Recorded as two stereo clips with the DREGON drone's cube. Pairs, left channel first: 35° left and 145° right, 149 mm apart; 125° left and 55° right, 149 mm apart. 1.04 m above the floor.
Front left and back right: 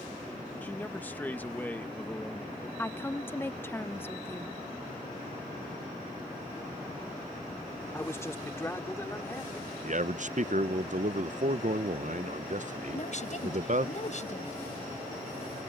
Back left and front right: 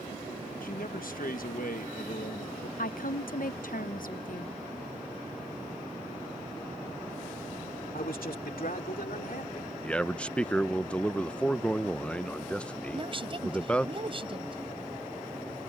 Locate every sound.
0.6 s a man speaking: 110° left
2.8 s a woman speaking: 110° left
7.9 s a man speaking: 105° left
9.8 s a man speaking: 155° right
12.9 s a woman speaking: straight ahead